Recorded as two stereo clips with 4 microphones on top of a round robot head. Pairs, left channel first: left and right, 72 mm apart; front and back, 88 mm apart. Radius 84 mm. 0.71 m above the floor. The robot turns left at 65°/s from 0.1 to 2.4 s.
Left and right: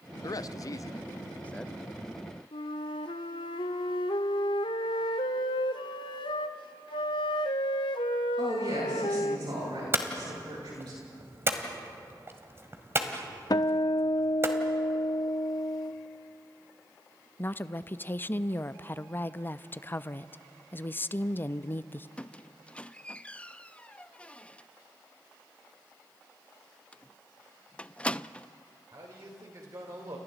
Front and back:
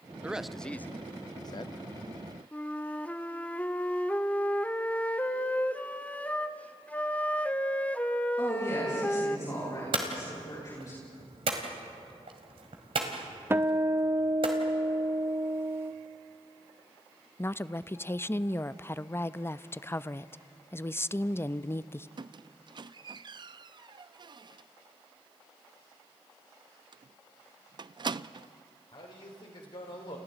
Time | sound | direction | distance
0.2 | a man speaking | 105° left | 0.7 m
2.5 | a flute | 70° left | 0.7 m
8.4 | a woman speaking | 60° right | 10 m
9.9 | hammering | 145° right | 2.0 m
13.5 | a guitar | 115° left | 1.0 m
17.4 | a woman speaking | 45° left | 0.5 m
22.2 | a squeak | 160° left | 0.5 m
28.9 | a man speaking | 40° right | 3.5 m